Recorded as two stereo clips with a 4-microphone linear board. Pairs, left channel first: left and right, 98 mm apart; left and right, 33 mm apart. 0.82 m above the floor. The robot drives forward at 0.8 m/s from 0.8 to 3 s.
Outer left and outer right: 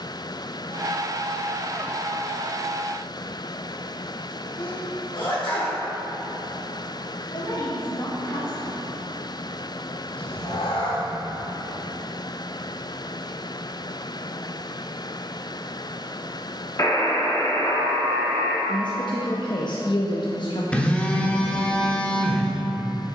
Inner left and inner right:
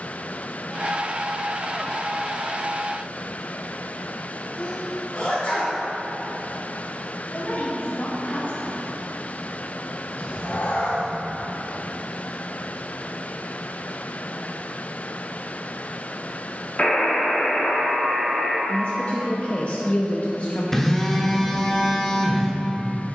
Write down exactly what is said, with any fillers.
The wedding is not outside. In this particular case, yielding to the struggle.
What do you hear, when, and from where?
4.6 s a sneeze: 60° left (ahead or behind), 1.9 m
7.3 s a woman speaking: 55° left (ahead or behind), 2.5 m
10.2 s a cat meowing: 75° left (ahead or behind), 1.9 m
16.8 s a buzzer: 35° left (ahead or behind), 1.8 m
18.7 s a woman speaking: 50° left (ahead or behind), 0.7 m
20.7 s a phone buzzing: 10° left (ahead or behind), 0.8 m